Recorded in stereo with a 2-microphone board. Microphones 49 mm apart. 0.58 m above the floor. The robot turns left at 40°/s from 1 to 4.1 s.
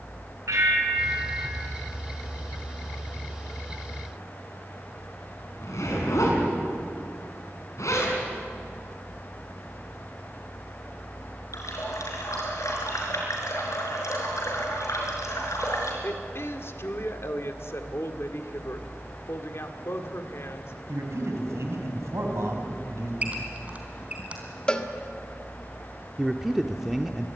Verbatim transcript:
Said old Lady Hibbert, holding out both her hands. He repeated the thing and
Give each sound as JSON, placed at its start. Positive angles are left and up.
{"t": 0.5, "sound": "a bell", "side_deg": -80, "distance_m": 5.5}
{"t": 5.6, "sound": "a zipper", "side_deg": 75, "distance_m": 6.0}
{"t": 11.5, "sound": "a running tap", "side_deg": 80, "distance_m": 5.5}
{"t": 16.0, "sound": "a woman speaking", "side_deg": 55, "distance_m": 1.8}
{"t": 20.9, "sound": "a man speaking", "side_deg": -60, "distance_m": 4.5}
{"t": 23.2, "sound": "a squeak", "side_deg": -25, "distance_m": 3.5}
{"t": 24.7, "sound": "a cowbell", "side_deg": 20, "distance_m": 1.4}
{"t": 26.2, "sound": "a man speaking", "side_deg": -5, "distance_m": 1.1}